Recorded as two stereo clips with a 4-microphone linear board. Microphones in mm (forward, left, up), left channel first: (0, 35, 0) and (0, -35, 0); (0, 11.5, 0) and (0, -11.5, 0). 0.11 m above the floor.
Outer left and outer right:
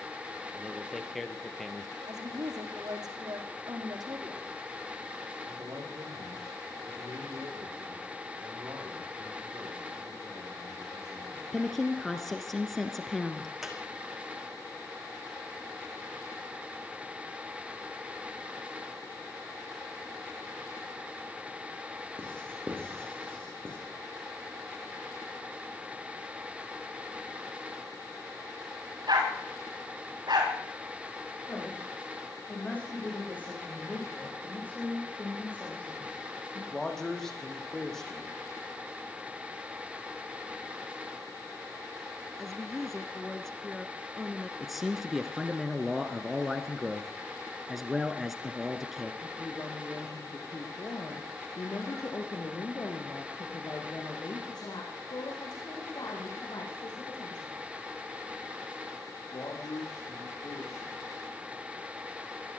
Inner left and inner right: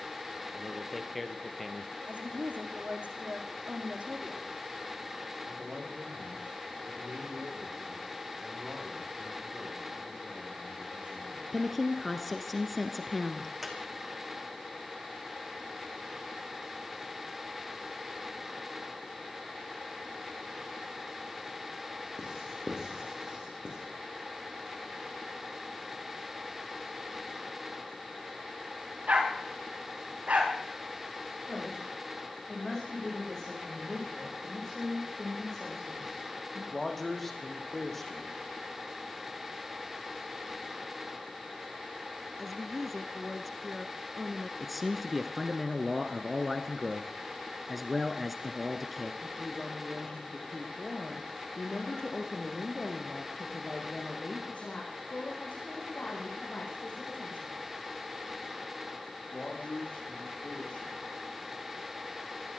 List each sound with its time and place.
0.5 s a man speaking: centre (ahead or behind), 2 m
2.1 s a woman speaking: 70° right (ahead or behind), 5.5 m
5.5 s a man speaking: 60° right (ahead or behind), 9.5 m
11.5 s a woman speaking: 5° left (ahead or behind), 1.3 m
13.6 s a squeak: centre (ahead or behind), 3 m
22.2 s writing: 30° right (ahead or behind), 6.5 m
29.1 s a dog barking: 75° right (ahead or behind), 8.5 m
31.5 s a woman speaking: 25° left (ahead or behind), 9.5 m
36.7 s a man speaking: 5° left (ahead or behind), 4.5 m
42.4 s a woman speaking: 5° left (ahead or behind), 1.1 m
44.6 s a man speaking: 5° right (ahead or behind), 1.3 m
49.2 s a woman speaking: 45° left (ahead or behind), 3.5 m
54.5 s a woman speaking: 75° left (ahead or behind), 8 m
59.3 s a man speaking: 70° left (ahead or behind), 6 m